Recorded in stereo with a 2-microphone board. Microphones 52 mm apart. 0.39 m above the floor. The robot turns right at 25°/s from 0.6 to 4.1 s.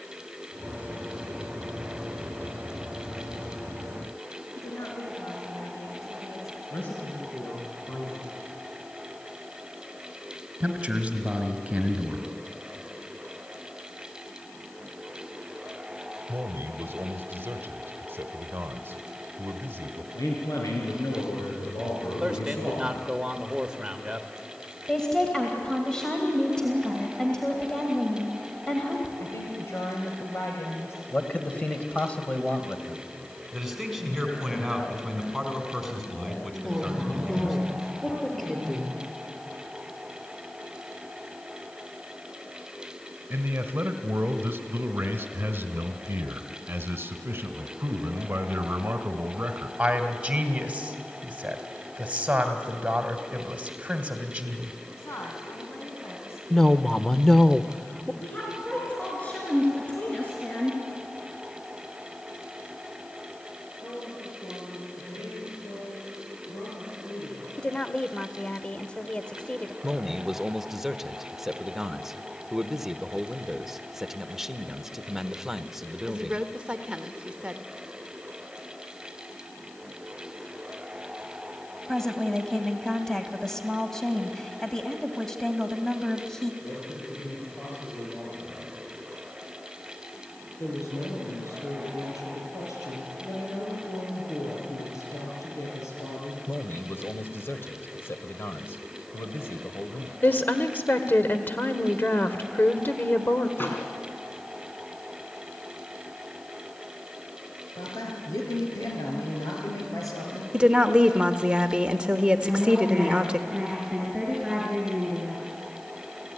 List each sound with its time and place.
4.6 s a woman speaking: 65° left (ahead or behind), 6 m
6.7 s a man speaking: 35° left (ahead or behind), 5.5 m
10.6 s a man speaking: 20° right (ahead or behind), 3 m
16.3 s a man speaking: 40° right (ahead or behind), 1.4 m
20.1 s a man speaking: 60° left (ahead or behind), 6.5 m
22.2 s a man speaking: 15° right (ahead or behind), 1.3 m
24.9 s a woman speaking: 10° left (ahead or behind), 2.5 m
29.2 s a woman speaking: 60° left (ahead or behind), 2.5 m
31.1 s a man speaking: 25° left (ahead or behind), 2.5 m
33.5 s a man speaking: centre (ahead or behind), 4 m
36.6 s a woman speaking: 5° left (ahead or behind), 7 m
43.3 s a man speaking: 45° right (ahead or behind), 1.6 m
49.8 s a man speaking: 20° right (ahead or behind), 2 m
55.0 s a woman speaking: 50° left (ahead or behind), 3.5 m
56.5 s a woman speaking: 10° left (ahead or behind), 0.9 m
58.2 s a woman speaking: 25° left (ahead or behind), 4.5 m
63.8 s a woman speaking: 55° left (ahead or behind), 8 m
67.6 s a woman speaking: 20° left (ahead or behind), 0.9 m
69.8 s a man speaking: 5° right (ahead or behind), 0.8 m
76.1 s a woman speaking: 20° right (ahead or behind), 1.0 m
81.9 s a woman speaking: 10° left (ahead or behind), 2 m
86.6 s a man speaking: 40° left (ahead or behind), 9.5 m
90.6 s a woman speaking: 60° left (ahead or behind), 8.5 m
96.5 s a man speaking: 45° left (ahead or behind), 1.7 m
100.2 s a woman speaking: 35° left (ahead or behind), 1.4 m
103.6 s a microwave: 40° left (ahead or behind), 3 m
107.8 s a man speaking: 80° left, 6 m
110.5 s a woman speaking: 20° right (ahead or behind), 1.1 m
112.4 s a woman speaking: 10° right (ahead or behind), 6 m